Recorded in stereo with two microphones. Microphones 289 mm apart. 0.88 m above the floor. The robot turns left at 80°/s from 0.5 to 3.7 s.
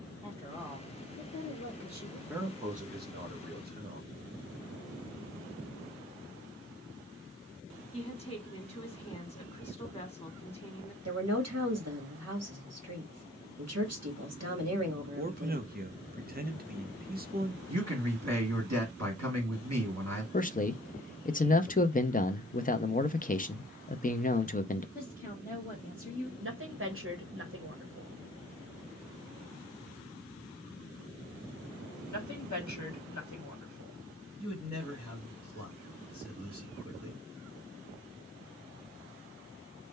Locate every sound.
0.2 s a woman speaking: 160° left, 1.0 m; by 2.2 s 25° left, 1.0 m
2.3 s a man speaking: 5° right, 1.1 m; by 4.1 s 120° right, 1.1 m
7.9 s a woman speaking: 20° left (ahead or behind), 1.4 m
11.1 s a woman speaking: 60° right (ahead or behind), 1.6 m
15.2 s a man speaking: 35° right (ahead or behind), 0.5 m
17.7 s a man speaking: 65° right (ahead or behind), 2.0 m
20.3 s a man speaking: 30° left (ahead or behind), 0.5 m
24.9 s a woman speaking: 30° left (ahead or behind), 1.0 m
26.4 s a woman speaking: 45° right (ahead or behind), 1.2 m
32.1 s a woman speaking: 75° left (ahead or behind), 1.4 m
34.4 s a man speaking: 55° right (ahead or behind), 1.8 m